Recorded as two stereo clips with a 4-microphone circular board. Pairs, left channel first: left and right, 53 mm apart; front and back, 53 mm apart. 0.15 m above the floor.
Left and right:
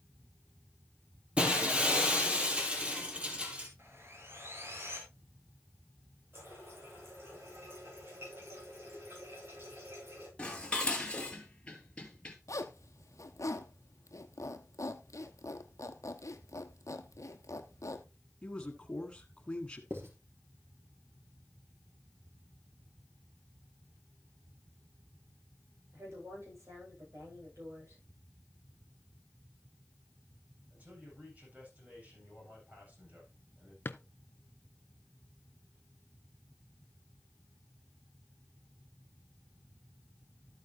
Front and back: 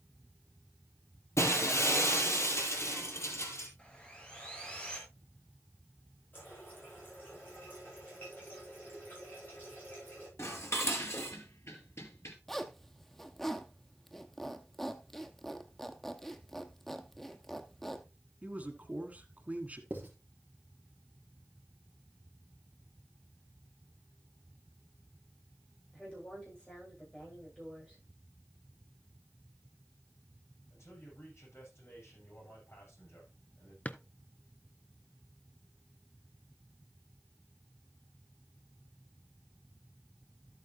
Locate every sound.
1.4 s breaking glass: 25° right, 2.5 m
3.8 s sawing: 70° right, 3.5 m
6.3 s a running tap: 55° right, 9.5 m
10.4 s dishes clattering: 20° left, 2.0 m
12.5 s a zipper: 85° left, 0.8 m
18.4 s a man speaking: 145° left, 1.3 m
19.9 s writing: 125° right, 3.5 m
25.9 s a woman speaking: 70° right, 9 m
30.7 s a man speaking: 30° right, 7.5 m
33.9 s a drawer: 55° left, 0.5 m